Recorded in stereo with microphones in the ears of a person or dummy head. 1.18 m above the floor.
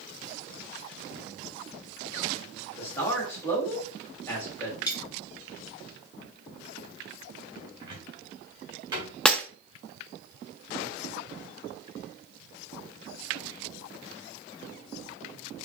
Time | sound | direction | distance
2.8 | a man speaking | 20° left (ahead or behind) | 1.6 m
4.9 | a dropped coin | 25° left (ahead or behind) | 1.0 m
7.8 | a cupboard door | 20° right (ahead or behind) | 1.6 m
9.2 | breaking glass | 10° left (ahead or behind) | 0.5 m